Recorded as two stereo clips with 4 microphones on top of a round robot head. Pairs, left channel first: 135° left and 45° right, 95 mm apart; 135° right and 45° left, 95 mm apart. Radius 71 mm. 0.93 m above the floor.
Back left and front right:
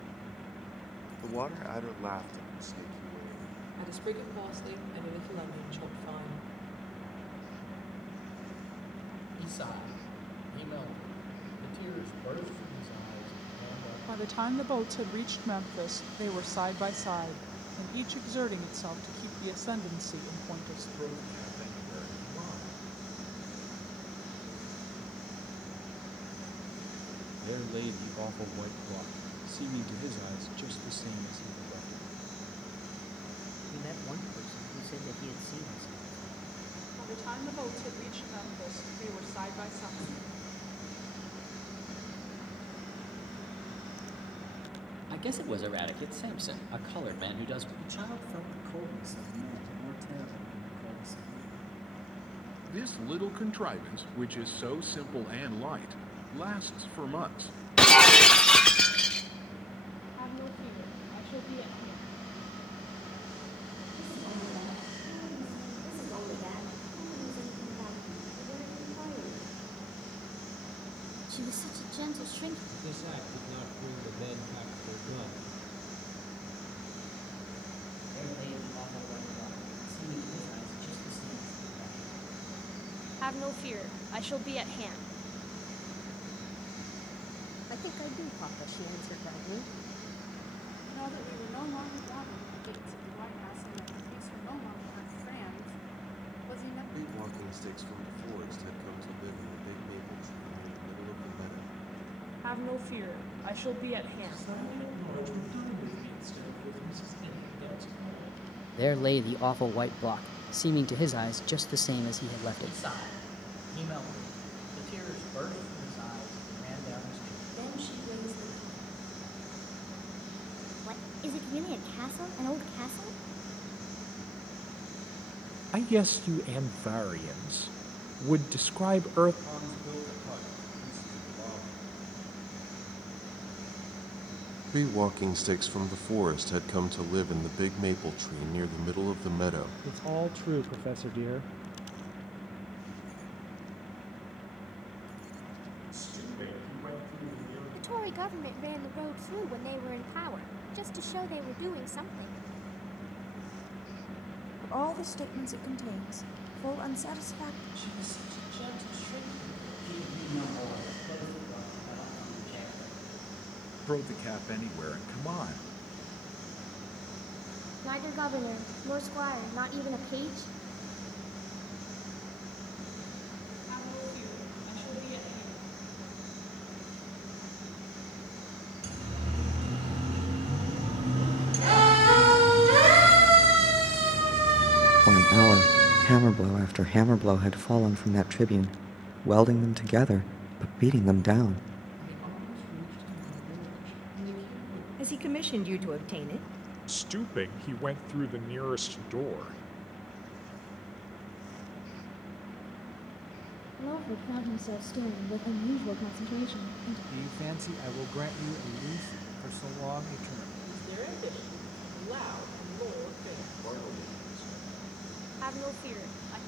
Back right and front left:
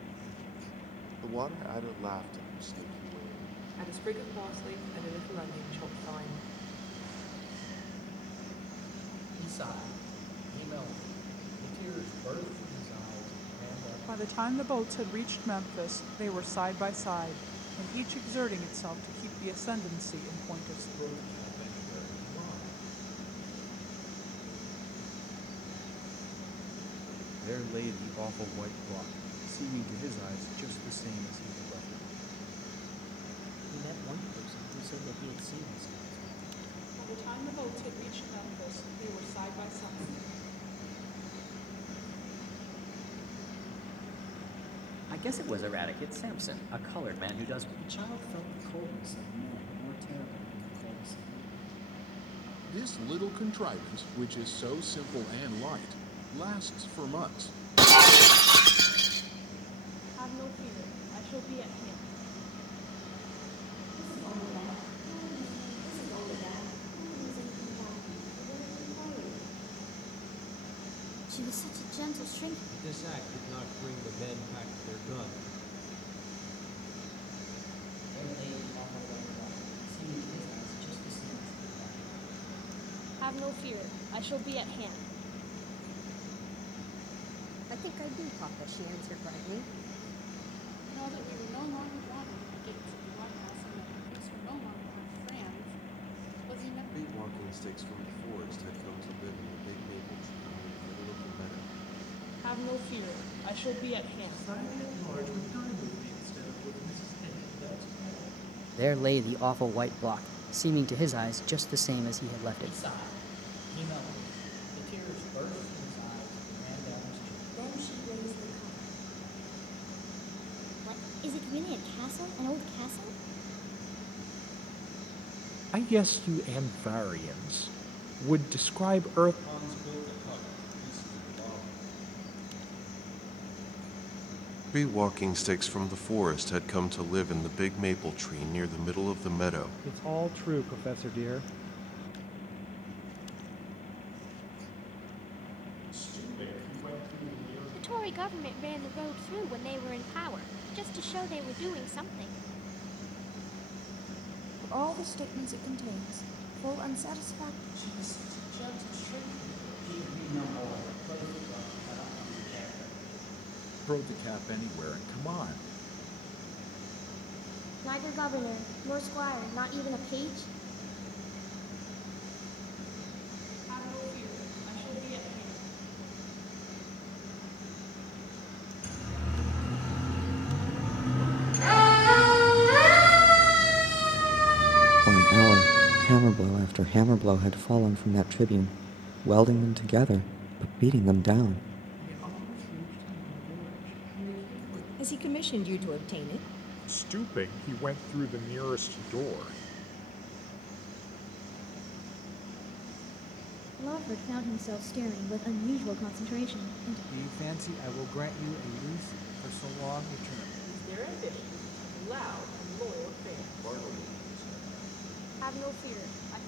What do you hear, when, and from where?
1.2 s a man speaking: 90° left, 0.9 m; by 3.5 s straight ahead, 3 m
3.8 s a woman speaking: 25° right, 2.5 m
9.4 s a man speaking: 100° left, 4 m
14.1 s a woman speaking: 10° right, 0.6 m
21.0 s a man speaking: 110° right, 4 m
27.4 s a man speaking: 15° right, 1.1 m
33.7 s a man speaking: 60° left, 1.5 m
37.0 s a woman speaking: 130° right, 2.5 m
40.0 s a whoosh: 115° left, 3.5 m
45.1 s a man speaking: 15° right, 1.6 m
47.8 s a man speaking: 100° right, 2.5 m
52.7 s a man speaking: 25° left, 0.9 m
57.8 s breaking glass: 60° left, 0.5 m
60.2 s a woman speaking: 135° left, 1.7 m
64.0 s a woman speaking: 80° right, 6.5 m
65.8 s a woman speaking: 115° right, 4 m
71.3 s a woman speaking: 85° right, 1.4 m
72.7 s a man speaking: 45° right, 3 m
78.1 s a man speaking: 160° right, 7 m
83.2 s a woman speaking: 40° left, 0.7 m
87.7 s a woman speaking: 90° left, 0.8 m
90.9 s a woman speaking: 165° right, 2.5 m
96.9 s a man speaking: 90° right, 2.5 m
102.4 s a woman speaking: 105° right, 1.6 m
104.2 s a woman speaking: 60° right, 9 m
108.8 s a man speaking: 95° left, 0.5 m
112.6 s a man speaking: 145° right, 4 m
117.6 s a woman speaking: 75° right, 4.5 m
120.8 s a woman speaking: 30° left, 1.2 m
125.7 s a man speaking: straight ahead, 0.5 m
129.4 s a man speaking: 110° right, 5 m
134.7 s a man speaking: 45° right, 0.7 m
139.8 s a man speaking: 25° right, 0.5 m
145.9 s a man speaking: 105° right, 10 m
147.8 s a woman speaking: 30° right, 0.6 m
154.6 s a woman speaking: 85° left, 1.2 m
157.8 s a woman speaking: 80° right, 5.5 m
159.8 s a man speaking: 165° left, 5.5 m
163.9 s a man speaking: 170° right, 1.0 m
167.8 s a woman speaking: 95° right, 1.3 m
173.7 s a woman speaking: 155° left, 8.5 m
178.8 s a siren: 60° right, 9 m; by 186.1 s 55° right, 14.5 m
185.1 s a man speaking: 40° left, 0.5 m
192.0 s a woman speaking: 65° right, 8 m
195.0 s a woman speaking: 120° right, 1.2 m
196.9 s a man speaking: 135° right, 0.6 m
203.8 s a woman speaking: 140° left, 1.3 m
207.1 s a man speaking: 90° right, 1.0 m
210.6 s a woman speaking: 25° right, 3 m
213.6 s a man speaking: 170° left, 4.5 m
215.4 s a woman speaking: 105° right, 0.7 m